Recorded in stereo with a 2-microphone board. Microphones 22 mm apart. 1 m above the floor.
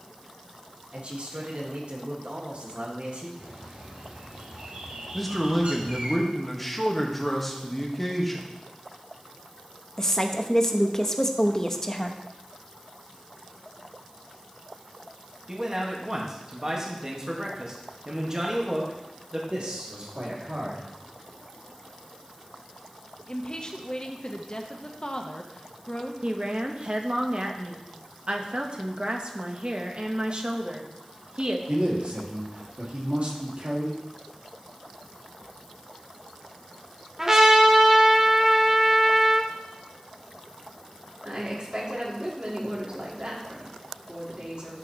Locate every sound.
0.9 s a man speaking: 65° right (ahead or behind), 1.6 m
3.4 s a bird: 75° right (ahead or behind), 4 m
5.1 s a man speaking: 5° left (ahead or behind), 1.3 m
10.0 s a woman speaking: 20° left (ahead or behind), 0.8 m
15.5 s a man speaking: 30° right (ahead or behind), 1.5 m
19.5 s a man speaking: 50° right (ahead or behind), 2.5 m
23.3 s a woman speaking: 35° left (ahead or behind), 0.8 m
26.2 s a woman speaking: 45° right (ahead or behind), 1.1 m
31.7 s a man speaking: 70° right (ahead or behind), 2 m
37.2 s a trumpet: 25° right (ahead or behind), 1.0 m
41.2 s a woman speaking: 50° right (ahead or behind), 2.5 m